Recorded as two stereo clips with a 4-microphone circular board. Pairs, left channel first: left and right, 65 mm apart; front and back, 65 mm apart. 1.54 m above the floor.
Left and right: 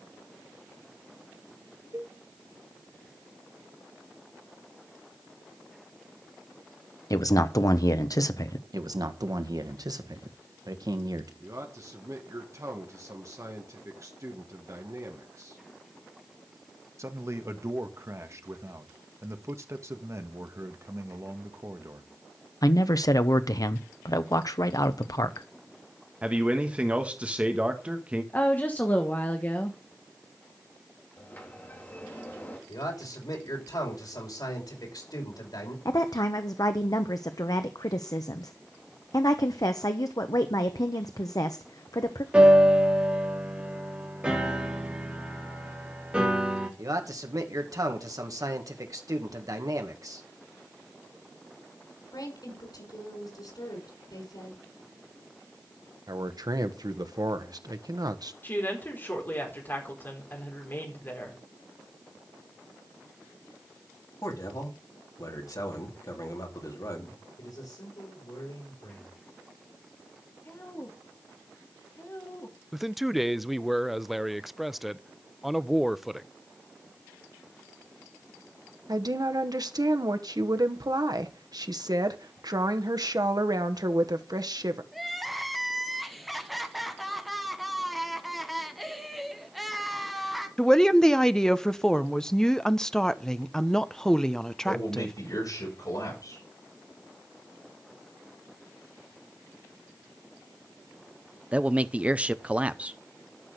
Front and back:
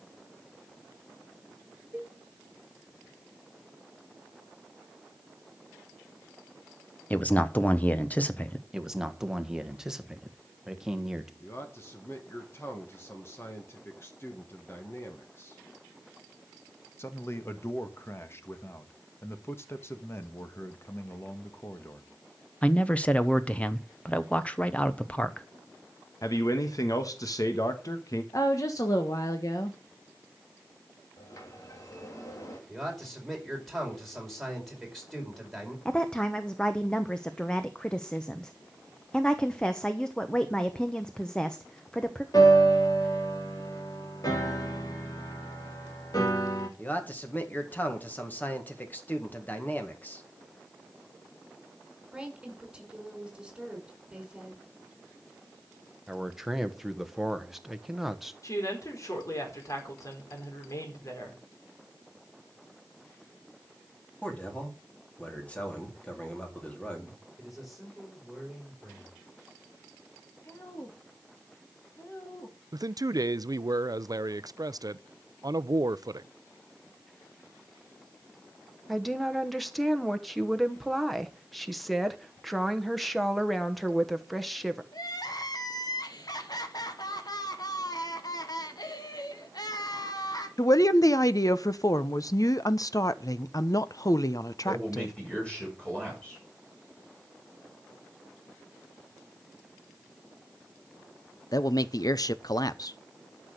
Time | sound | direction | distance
1.9 | a cowbell | 125° right | 2.5 m
7.1 | a man speaking | 65° left | 1.0 m
8.7 | a man speaking | 100° right | 1.3 m
11.4 | a man speaking | 55° right | 1.9 m
17.0 | a man speaking | 50° right | 1.5 m
22.6 | a man speaking | 70° left | 0.9 m
26.2 | a man speaking | 20° right | 1.3 m
28.3 | a woman speaking | 25° left | 1.2 m
31.2 | a sliding door | 30° left | 3 m
32.7 | a man speaking | 85° left | 5 m
35.9 | a woman speaking | 75° left | 0.9 m
42.3 | a piano | 20° right | 3.5 m
46.8 | a man speaking | 65° right | 2 m
52.1 | a woman speaking | 100° left | 6 m
56.1 | a man speaking | 95° right | 1.2 m
58.4 | a woman speaking | 30° left | 4.5 m
64.2 | a man speaking | 65° left | 3 m
67.4 | a man speaking | 90° left | 5 m
70.5 | a woman speaking | 40° left | 3 m
72.7 | a man speaking | straight behind | 0.5 m
78.9 | a woman speaking | 90° right | 1.2 m
84.9 | crying | straight ahead | 1.3 m
90.6 | a woman speaking | 10° left | 0.7 m
94.7 | a man speaking | 70° left | 7 m
101.5 | a man speaking | 20° right | 0.7 m